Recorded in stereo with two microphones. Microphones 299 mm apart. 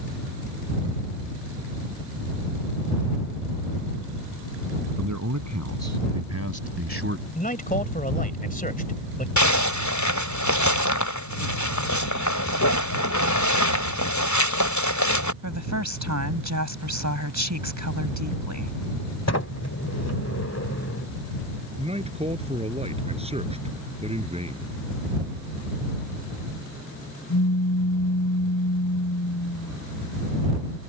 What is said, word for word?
From their own accounts, they passed a short... Knight called for a light and searched, but... For the first time, Jasper saw her cheeks color deeply. Knight called for a light and searched, but in vain.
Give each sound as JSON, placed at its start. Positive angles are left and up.
{"t": 5.0, "sound": "a man speaking", "side_deg": -80}
{"t": 7.3, "sound": "a man speaking", "side_deg": 25}
{"t": 9.4, "sound": "a zipper", "side_deg": 70}
{"t": 15.4, "sound": "a woman speaking", "side_deg": -70}
{"t": 19.3, "sound": "a sliding door", "side_deg": 60}
{"t": 21.8, "sound": "a man speaking", "side_deg": -20}
{"t": 27.3, "sound": "a pop", "side_deg": 80}